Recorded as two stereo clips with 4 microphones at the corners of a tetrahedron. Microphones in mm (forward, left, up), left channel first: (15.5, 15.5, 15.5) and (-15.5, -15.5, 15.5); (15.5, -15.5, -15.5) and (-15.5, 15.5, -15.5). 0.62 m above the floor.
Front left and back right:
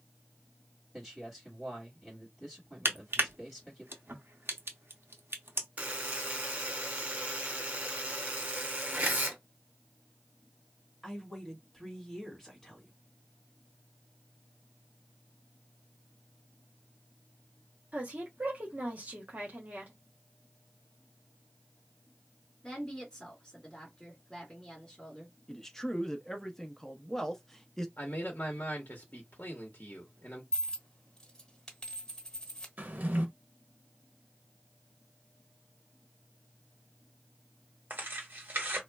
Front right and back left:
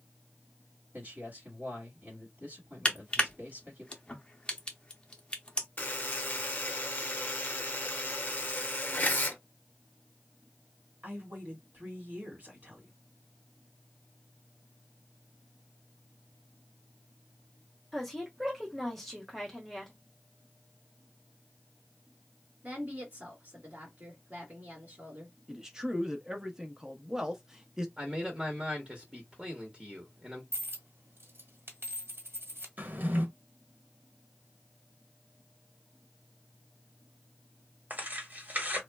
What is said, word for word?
Then she asked him why, and the disappointment of his base speculation. I've waited three years, I tell you. Suppose he had recognized you, cried Henrietta. Then be it so, said the doctor, clapping me on the shoulder. It is true that everything called wealth is... I made up my mind to speak plainly to you, and I'm...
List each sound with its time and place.
0.9 s a man speaking: 140° left, 1.6 m
2.9 s crushing: 110° right, 0.5 m
5.8 s a buzzer: 85° right, 0.7 m
11.0 s a woman speaking: 130° left, 1.7 m
17.9 s a woman speaking: 130° right, 1.0 m
22.6 s a woman speaking: 105° left, 1.6 m
25.5 s a man speaking: 105° left, 0.6 m
28.0 s a man speaking: 80° left, 0.8 m
30.5 s a dropped coin: 120° left, 1.2 m
32.8 s a drawer: straight behind, 0.7 m
37.9 s tearing paper: 175° right, 1.1 m